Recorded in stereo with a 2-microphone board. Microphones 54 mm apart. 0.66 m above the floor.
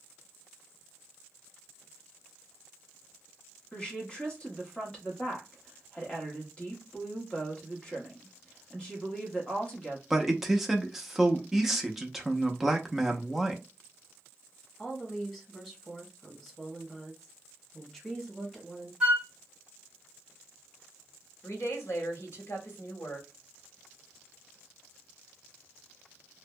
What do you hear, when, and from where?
3.7 s a woman speaking: 25° left (ahead or behind), 1.1 m
10.1 s a man speaking: 5° right (ahead or behind), 0.5 m
14.8 s a woman speaking: 5° left (ahead or behind), 1.1 m
19.0 s a flute: 15° right (ahead or behind), 1.0 m
21.4 s a woman speaking: 60° left (ahead or behind), 1.4 m